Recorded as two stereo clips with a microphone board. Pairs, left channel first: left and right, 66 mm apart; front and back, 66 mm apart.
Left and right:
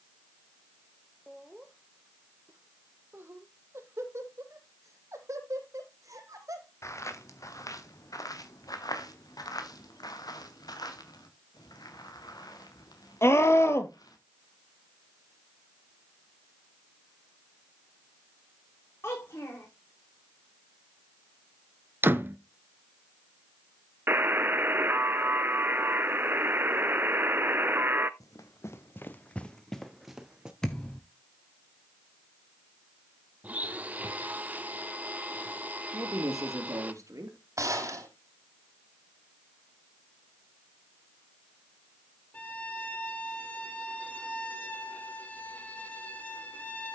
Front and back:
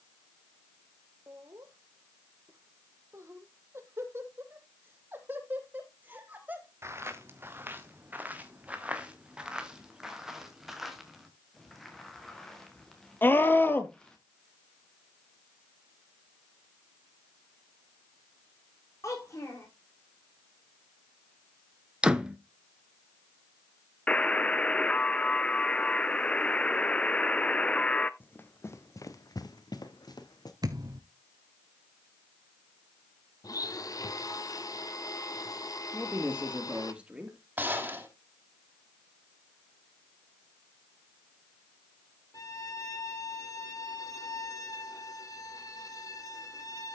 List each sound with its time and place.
1.3 s laughter: 170° right, 2 m; by 6.7 s 115° right, 5 m
6.8 s footsteps: 135° left, 2.5 m; by 14.2 s 80° left, 5 m
13.2 s a scream: 55° left, 2.5 m
19.0 s a child speaking: 40° left, 7 m
22.0 s a door slam: 110° right, 1.1 m
24.1 s a buzzer: 60° right, 0.7 m
28.2 s running footsteps: 60° left, 1.8 m; by 30.5 s 10° right, 2.5 m
30.6 s a thud: 170° left, 2.5 m
33.4 s a blender: 25° right, 1.2 m
35.9 s a man speaking: 105° right, 3 m
37.6 s a gunshot: 120° right, 5 m
42.3 s a violin: 25° left, 2 m